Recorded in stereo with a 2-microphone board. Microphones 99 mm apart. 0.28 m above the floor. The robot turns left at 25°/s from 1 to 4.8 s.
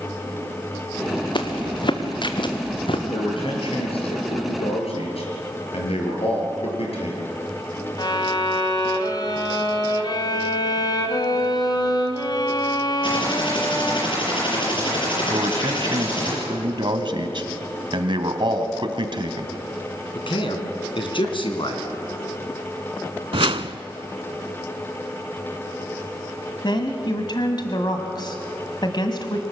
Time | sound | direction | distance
1.4 | footsteps | 55° left (ahead or behind) | 2 m
3.1 | a man speaking | 125° left | 5 m
8.0 | a violin | 45° left (ahead or behind) | 2.0 m
13.0 | typing on a keyboard | 55° left (ahead or behind) | 7 m
15.3 | a man speaking | 55° right (ahead or behind) | 1.8 m
20.1 | a man speaking | 60° left (ahead or behind) | 3 m
23.3 | a whoosh | 65° right (ahead or behind) | 0.6 m
26.6 | a woman speaking | 50° left (ahead or behind) | 1.7 m